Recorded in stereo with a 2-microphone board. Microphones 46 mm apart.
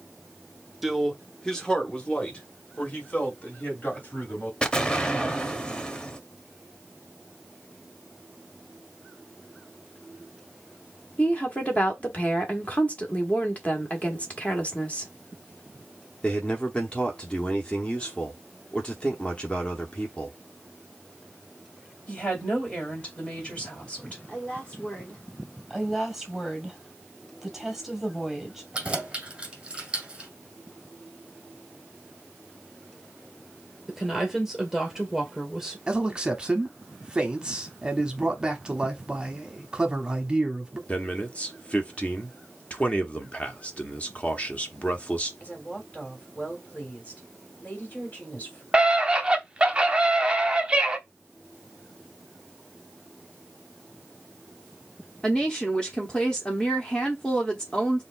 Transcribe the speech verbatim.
Still, his heart was light, for he felt that he had got through the most... He hovered about the pair and constantly warned them against carelessness. They had never been taught to do anything useful, or to think much about other people. He had no errand to the Major's house or to... A last word. A last word. The test of the voyage. The connivance of Doctor Walker was... Ethel accepts him, faints, and is brought back to life by a clever idea of... Ten minutes, fifteen, twenty of them passed in this cautious, breathless... As I walked off, well pleased, Lady Georgina's... A nation which can place a mere handful of its own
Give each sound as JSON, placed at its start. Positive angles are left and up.
{"t": 0.8, "sound": "a man speaking", "side_deg": -5, "distance_m": 0.7}
{"t": 4.6, "sound": "an explosion", "side_deg": 20, "distance_m": 0.7}
{"t": 11.2, "sound": "a woman speaking", "side_deg": 30, "distance_m": 1.3}
{"t": 16.2, "sound": "a man speaking", "side_deg": 25, "distance_m": 0.9}
{"t": 22.1, "sound": "a woman speaking", "side_deg": 25, "distance_m": 2.5}
{"t": 24.3, "sound": "a woman speaking", "side_deg": 25, "distance_m": 1.2}
{"t": 25.7, "sound": "a woman speaking", "side_deg": -5, "distance_m": 2.5}
{"t": 28.7, "sound": "keys jangling", "side_deg": -20, "distance_m": 1.8}
{"t": 33.9, "sound": "a woman speaking", "side_deg": -5, "distance_m": 2.0}
{"t": 35.9, "sound": "a man speaking", "side_deg": -20, "distance_m": 1.0}
{"t": 40.9, "sound": "a man speaking", "side_deg": 30, "distance_m": 0.9}
{"t": 45.4, "sound": "a woman speaking", "side_deg": 30, "distance_m": 2.5}
{"t": 48.7, "sound": "a scream", "side_deg": -25, "distance_m": 0.9}
{"t": 55.2, "sound": "a woman speaking", "side_deg": 20, "distance_m": 0.9}